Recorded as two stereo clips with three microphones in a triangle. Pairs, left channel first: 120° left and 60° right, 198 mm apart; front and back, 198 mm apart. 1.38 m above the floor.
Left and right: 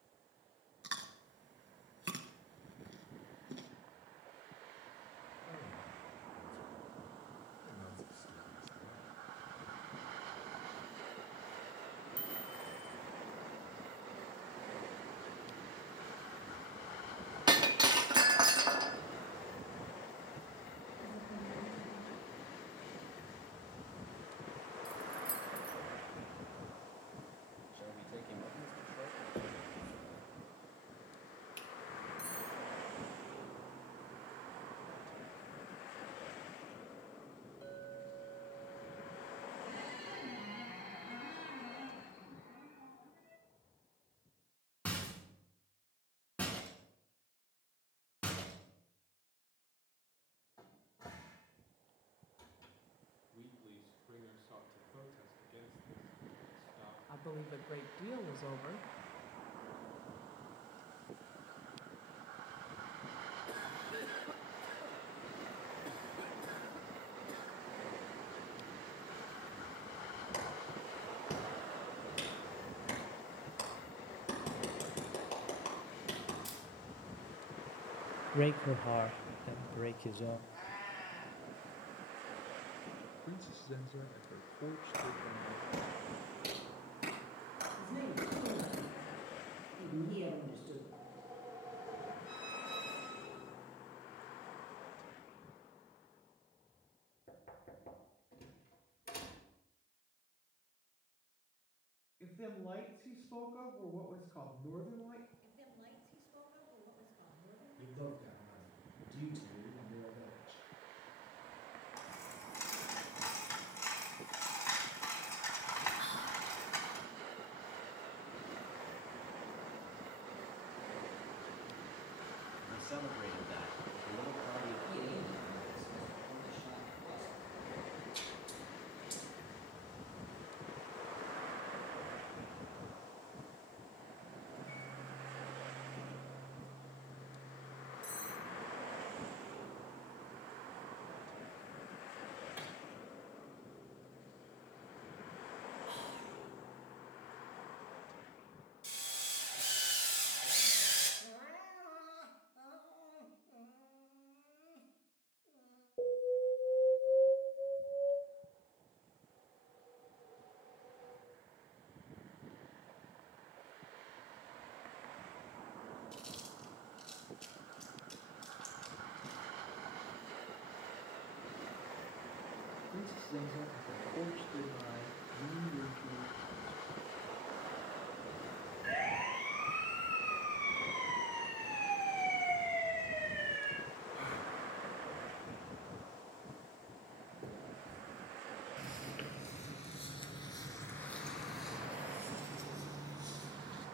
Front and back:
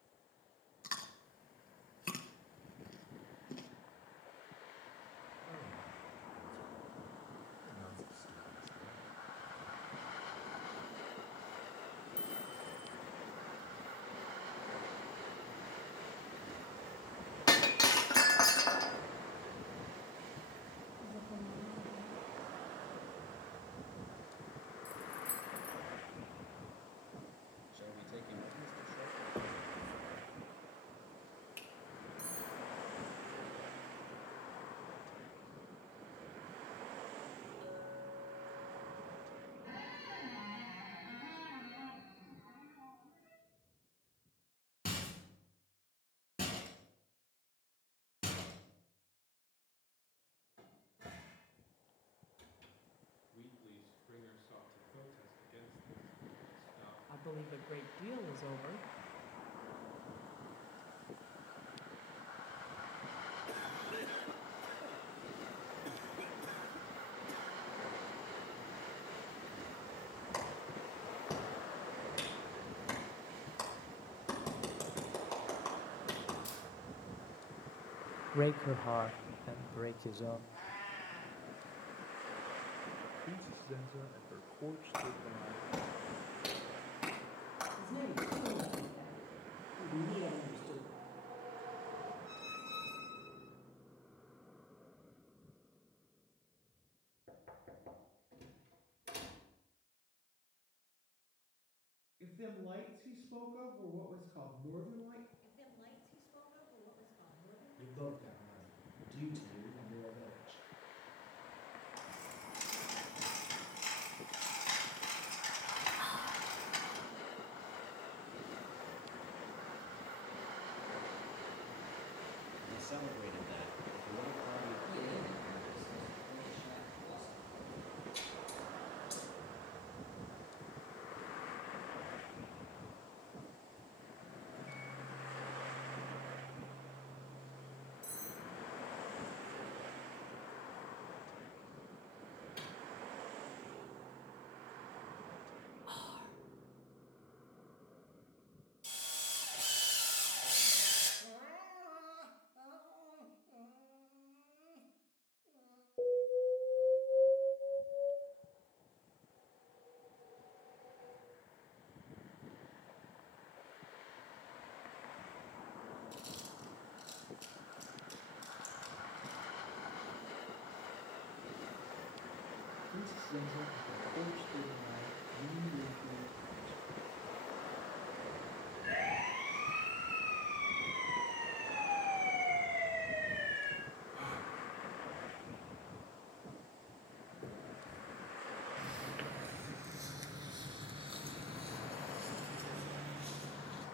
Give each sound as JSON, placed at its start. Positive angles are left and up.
{"t": 0.8, "sound": "chewing", "azimuth_deg": -40, "distance_m": 1.0}
{"t": 5.4, "sound": "a man speaking", "azimuth_deg": 60, "distance_m": 2.5}
{"t": 12.2, "sound": "a chime", "azimuth_deg": -35, "distance_m": 1.5}
{"t": 17.5, "sound": "breaking glass", "azimuth_deg": -35, "distance_m": 0.9}
{"t": 21.0, "sound": "a woman speaking", "azimuth_deg": 95, "distance_m": 4.5}
{"t": 24.9, "sound": "keys jangling", "azimuth_deg": 80, "distance_m": 1.2}
{"t": 27.7, "sound": "a man speaking", "azimuth_deg": -160, "distance_m": 1.1}
{"t": 29.4, "sound": "a finger snap", "azimuth_deg": 105, "distance_m": 1.7}
{"t": 32.2, "sound": "cutlery clinking", "azimuth_deg": 180, "distance_m": 2.5}
{"t": 37.6, "sound": "a clink", "azimuth_deg": -170, "distance_m": 4.0}
{"t": 39.6, "sound": "a squeak", "azimuth_deg": -105, "distance_m": 8.5}
{"t": 44.9, "sound": "a rattle", "azimuth_deg": 40, "distance_m": 3.5}
{"t": 50.6, "sound": "a cupboard door", "azimuth_deg": -170, "distance_m": 2.5}
{"t": 53.3, "sound": "a man speaking", "azimuth_deg": 5, "distance_m": 3.0}
{"t": 57.1, "sound": "a woman speaking", "azimuth_deg": 50, "distance_m": 1.3}
{"t": 63.5, "sound": "a cough", "azimuth_deg": -125, "distance_m": 0.6}
{"t": 70.3, "sound": "a clap", "azimuth_deg": 70, "distance_m": 4.0}
{"t": 76.4, "sound": "a camera shutter", "azimuth_deg": -150, "distance_m": 4.5}
{"t": 78.3, "sound": "a man speaking", "azimuth_deg": 70, "distance_m": 0.5}
{"t": 80.5, "sound": "a cat meowing", "azimuth_deg": 50, "distance_m": 6.0}
{"t": 83.2, "sound": "a man speaking", "azimuth_deg": 100, "distance_m": 0.7}
{"t": 84.9, "sound": "a clap", "azimuth_deg": -95, "distance_m": 8.0}
{"t": 87.8, "sound": "a woman speaking", "azimuth_deg": -60, "distance_m": 3.5}
{"t": 90.9, "sound": "a whoosh", "azimuth_deg": -135, "distance_m": 2.5}
{"t": 92.2, "sound": "a squeak", "azimuth_deg": 110, "distance_m": 4.0}
{"t": 97.3, "sound": "knocking", "azimuth_deg": 155, "distance_m": 2.5}
{"t": 102.2, "sound": "a woman speaking", "azimuth_deg": -160, "distance_m": 2.5}
{"t": 105.4, "sound": "a woman speaking", "azimuth_deg": -30, "distance_m": 4.5}
{"t": 107.8, "sound": "a man speaking", "azimuth_deg": -50, "distance_m": 4.0}
{"t": 112.0, "sound": "a dropped coin", "azimuth_deg": 45, "distance_m": 3.5}
{"t": 116.0, "sound": "whispering", "azimuth_deg": 100, "distance_m": 1.6}
{"t": 122.7, "sound": "a man speaking", "azimuth_deg": -140, "distance_m": 2.5}
{"t": 124.9, "sound": "a man speaking", "azimuth_deg": -5, "distance_m": 7.5}
{"t": 128.1, "sound": "a splash", "azimuth_deg": 55, "distance_m": 5.0}
{"t": 134.6, "sound": "a microwave", "azimuth_deg": 45, "distance_m": 10.0}
{"t": 138.0, "sound": "cutlery clinking", "azimuth_deg": -100, "distance_m": 2.5}
{"t": 142.6, "sound": "a microwave", "azimuth_deg": -140, "distance_m": 3.5}
{"t": 145.9, "sound": "whispering", "azimuth_deg": -115, "distance_m": 1.6}
{"t": 148.8, "sound": "a drill", "azimuth_deg": 130, "distance_m": 4.5}
{"t": 151.2, "sound": "crying", "azimuth_deg": 140, "distance_m": 2.0}
{"t": 156.0, "sound": "an alarm", "azimuth_deg": 65, "distance_m": 5.5}
{"t": 159.3, "sound": "a whoosh", "azimuth_deg": -145, "distance_m": 8.5}
{"t": 166.1, "sound": "chewing", "azimuth_deg": -155, "distance_m": 3.0}
{"t": 172.9, "sound": "a man speaking", "azimuth_deg": -160, "distance_m": 2.0}
{"t": 178.8, "sound": "a siren", "azimuth_deg": -155, "distance_m": 9.0}
{"t": 184.1, "sound": "a gasp", "azimuth_deg": 125, "distance_m": 1.6}
{"t": 187.4, "sound": "a finger snap", "azimuth_deg": -20, "distance_m": 3.0}
{"t": 188.8, "sound": "footsteps", "azimuth_deg": 95, "distance_m": 2.0}